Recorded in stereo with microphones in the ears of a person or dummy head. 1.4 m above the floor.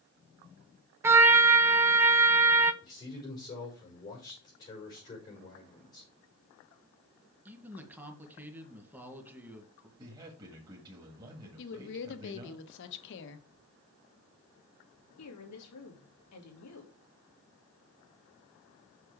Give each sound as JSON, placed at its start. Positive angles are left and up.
{"t": 1.0, "sound": "a trumpet", "side_deg": -20, "distance_m": 0.6}
{"t": 2.8, "sound": "a man speaking", "side_deg": 25, "distance_m": 5.0}
{"t": 7.5, "sound": "a man speaking", "side_deg": -15, "distance_m": 1.6}
{"t": 10.0, "sound": "a man speaking", "side_deg": -30, "distance_m": 1.8}
{"t": 11.6, "sound": "a woman speaking", "side_deg": 60, "distance_m": 1.2}
{"t": 15.2, "sound": "a woman speaking", "side_deg": 85, "distance_m": 2.5}